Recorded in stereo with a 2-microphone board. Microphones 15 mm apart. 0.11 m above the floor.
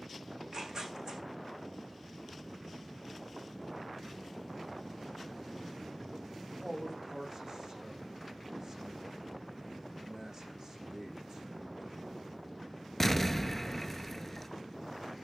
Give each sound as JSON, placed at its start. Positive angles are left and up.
{"t": 0.3, "sound": "tearing paper", "side_deg": -45, "distance_m": 6.0}
{"t": 6.6, "sound": "a man speaking", "side_deg": -40, "distance_m": 6.5}
{"t": 13.0, "sound": "an explosion", "side_deg": 10, "distance_m": 0.5}